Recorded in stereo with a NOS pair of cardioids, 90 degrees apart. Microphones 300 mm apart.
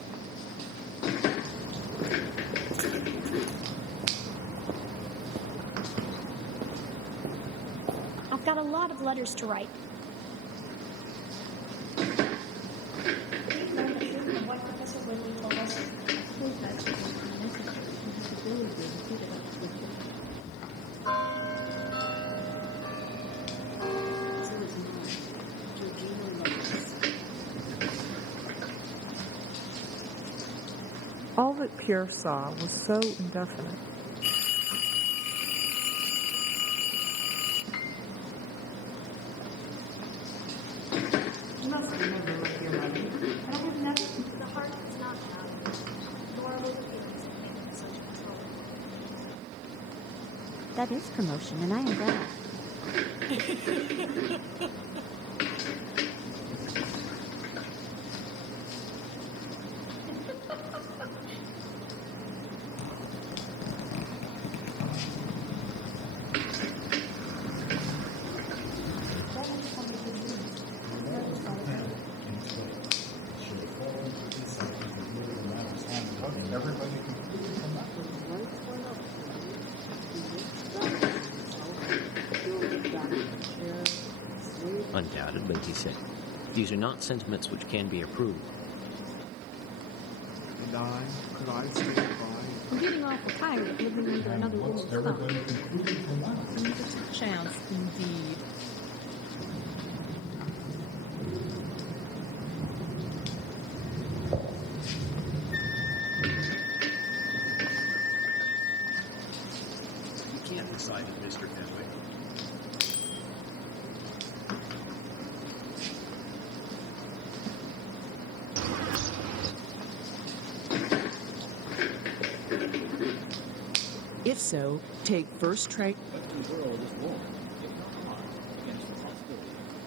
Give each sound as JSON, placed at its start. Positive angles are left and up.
{"t": 1.4, "sound": "footsteps", "azimuth_deg": -20, "distance_m": 4.0}
{"t": 8.3, "sound": "a woman speaking", "azimuth_deg": -20, "distance_m": 0.8}
{"t": 13.5, "sound": "a woman speaking", "azimuth_deg": -25, "distance_m": 5.0}
{"t": 16.2, "sound": "a woman speaking", "azimuth_deg": 45, "distance_m": 2.5}
{"t": 20.2, "sound": "a bell", "azimuth_deg": 15, "distance_m": 5.5}
{"t": 24.4, "sound": "a woman speaking", "azimuth_deg": 55, "distance_m": 2.5}
{"t": 31.4, "sound": "a woman speaking", "azimuth_deg": -10, "distance_m": 0.7}
{"t": 34.2, "sound": "a phone ringing", "azimuth_deg": 60, "distance_m": 1.0}
{"t": 37.7, "sound": "a piano", "azimuth_deg": 60, "distance_m": 0.8}
{"t": 41.6, "sound": "a woman speaking", "azimuth_deg": 5, "distance_m": 8.5}
{"t": 44.3, "sound": "a woman speaking", "azimuth_deg": 60, "distance_m": 4.0}
{"t": 50.8, "sound": "a woman speaking", "azimuth_deg": 0, "distance_m": 0.5}
{"t": 53.3, "sound": "a giggle", "azimuth_deg": -25, "distance_m": 1.0}
{"t": 60.1, "sound": "a giggle", "azimuth_deg": -5, "distance_m": 5.0}
{"t": 62.8, "sound": "a zipper", "azimuth_deg": 65, "distance_m": 7.0}
{"t": 69.3, "sound": "a woman speaking", "azimuth_deg": 10, "distance_m": 8.5}
{"t": 70.8, "sound": "a man speaking", "azimuth_deg": 40, "distance_m": 6.0}
{"t": 75.8, "sound": "a man speaking", "azimuth_deg": -5, "distance_m": 7.0}
{"t": 78.0, "sound": "a woman speaking", "azimuth_deg": -10, "distance_m": 3.0}
{"t": 84.9, "sound": "a man speaking", "azimuth_deg": 55, "distance_m": 0.7}
{"t": 90.6, "sound": "a man speaking", "azimuth_deg": 65, "distance_m": 1.0}
{"t": 92.7, "sound": "a woman speaking", "azimuth_deg": 60, "distance_m": 0.7}
{"t": 94.2, "sound": "a man speaking", "azimuth_deg": 55, "distance_m": 6.0}
{"t": 96.5, "sound": "a woman speaking", "azimuth_deg": 40, "distance_m": 0.6}
{"t": 99.4, "sound": "breathing", "azimuth_deg": -10, "distance_m": 5.0}
{"t": 105.5, "sound": "a flute", "azimuth_deg": 35, "distance_m": 1.0}
{"t": 110.3, "sound": "a man speaking", "azimuth_deg": 55, "distance_m": 3.0}
{"t": 112.8, "sound": "a bicycle bell", "azimuth_deg": 50, "distance_m": 3.0}
{"t": 118.6, "sound": "a bird", "azimuth_deg": -65, "distance_m": 1.1}
{"t": 124.2, "sound": "a woman speaking", "azimuth_deg": -40, "distance_m": 0.5}
{"t": 126.0, "sound": "a man speaking", "azimuth_deg": -45, "distance_m": 2.0}